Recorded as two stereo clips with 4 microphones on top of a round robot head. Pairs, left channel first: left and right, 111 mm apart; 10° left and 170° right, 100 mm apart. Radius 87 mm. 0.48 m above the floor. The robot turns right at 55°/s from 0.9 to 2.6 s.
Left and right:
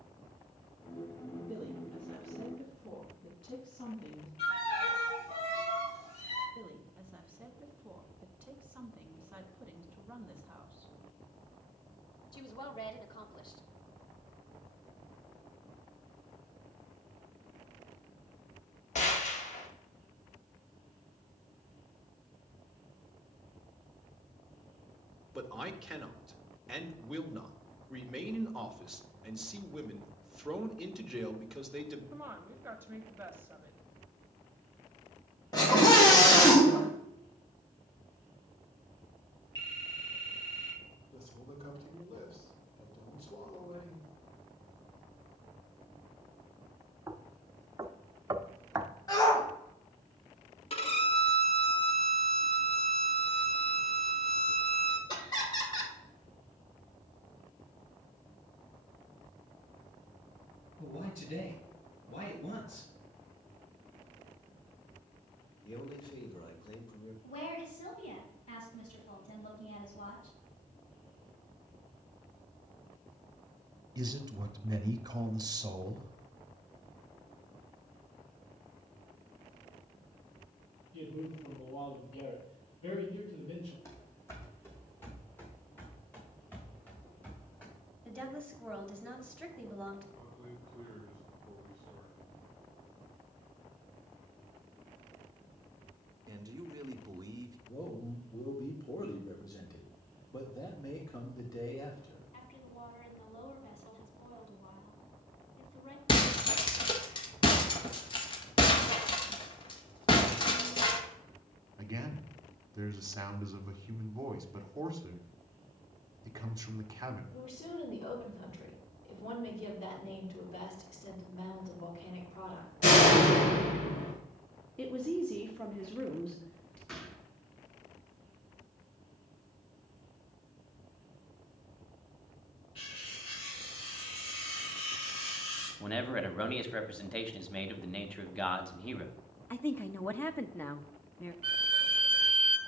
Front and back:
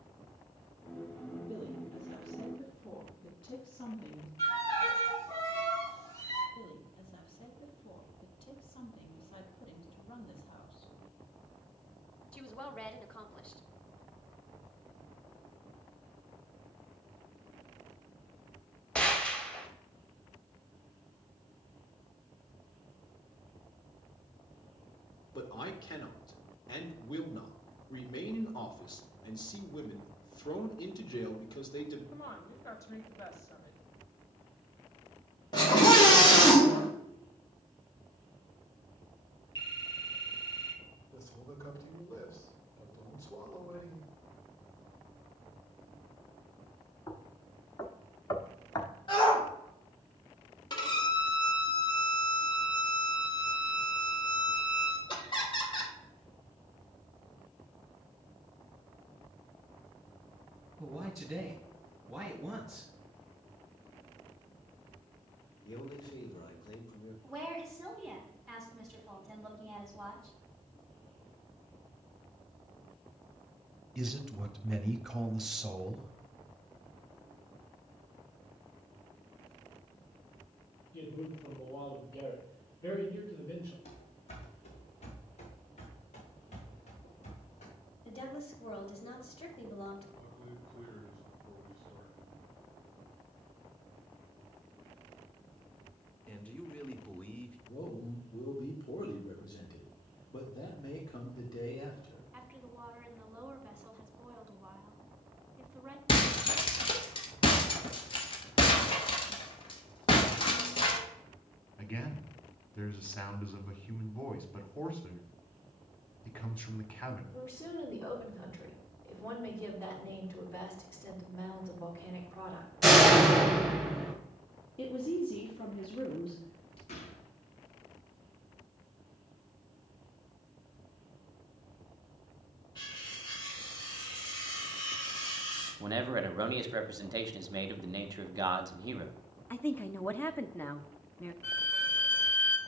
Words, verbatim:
Billy, as I've said before, the tick sunbeams Billy, as I've said before, it takes something beside puddings to run this house. She was well read and accomplished. But I cannot and will not remain in office and see women thrown into jail because they did. Come on, we've got to make the best of it. Let's hold a cup to your lips, but don't swallow it. But why today? Why at once? The only favor I claim from your... Where is Sylvia? Asked Mister Fulton, looking at his watch. Isn't what many call the soul? He had moved from the wall of the garret, very near to the Winchell. The Douglas squirrel does not strictly belong to... Luckily it cleared just before we started. And do you really believe... Rome will be poorly represented, but that may come the day after. After the water in the lower vessel has boiled a while. If the right... Again, there's a sound as of a human voice, but hoarser. It comes from the cabin. We're soon in the open country, if one may give that name to a vast extent of mounds of volcanic product. It was easy from his rooms. Whenever an erroneous representation is made of the nature of gods and heroes. I think I know what happened now. Mer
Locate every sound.
1.5 s a woman speaking: 15° right, 4.5 m; by 4.3 s 45° left, 4.5 m
4.4 s a violin: 60° left, 4 m
6.5 s a woman speaking: 15° right, 1.7 m
12.3 s a woman speaking: 85° left, 1.3 m
18.9 s a gunshot: 90° left, 1.5 m
25.4 s a man speaking: 5° right, 1.4 m
32.1 s a woman speaking: 30° right, 1.4 m
35.5 s a scream: 45° left, 1.9 m
39.5 s a phone ringing: 45° left, 2 m
41.1 s a man speaking: 70° left, 4.5 m
47.1 s knocking: 35° right, 0.8 m
49.1 s a shout: 40° left, 2.5 m
50.7 s a violin: 55° left, 1.7 m
55.1 s laughter: 40° left, 3 m
60.8 s a man speaking: 105° left, 3 m
65.7 s a man speaking: 45° left, 1.6 m
67.2 s a woman speaking: 95° left, 4.5 m
74.0 s a man speaking: 85° right, 1.3 m
80.9 s a man speaking: 60° left, 4.5 m
83.8 s running footsteps: 25° left, 1.9 m; by 87.7 s 15° left, 4 m
88.0 s a woman speaking: 10° left, 3 m
90.2 s a man speaking: 45° left, 3 m
96.3 s a man speaking: 60° right, 1.0 m
97.7 s a man speaking: 40° left, 1.5 m
102.3 s a woman speaking: 115° left, 2 m
106.1 s breaking glass: 45° left, 1.4 m
111.8 s a man speaking: 60° right, 1.3 m
117.3 s a woman speaking: 75° left, 4 m
122.8 s a door slam: 100° left, 2.5 m
124.8 s a woman speaking: 10° left, 1.3 m
126.9 s a gunshot: 5° left, 1.2 m
132.8 s cutlery clinking: 55° left, 3.5 m
135.8 s a man speaking: 165° left, 0.8 m
139.5 s a woman speaking: 45° left, 0.7 m
141.4 s a violin: 55° right, 0.8 m